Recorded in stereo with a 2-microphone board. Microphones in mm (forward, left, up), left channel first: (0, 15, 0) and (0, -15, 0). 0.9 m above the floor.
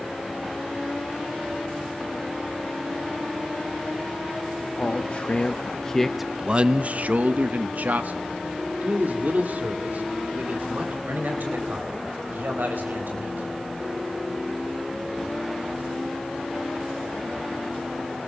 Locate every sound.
4.8 s a man speaking: 40° left (ahead or behind), 1.4 m; by 10.9 s 55° right (ahead or behind), 4 m
11.0 s a man speaking: 75° right (ahead or behind), 4.5 m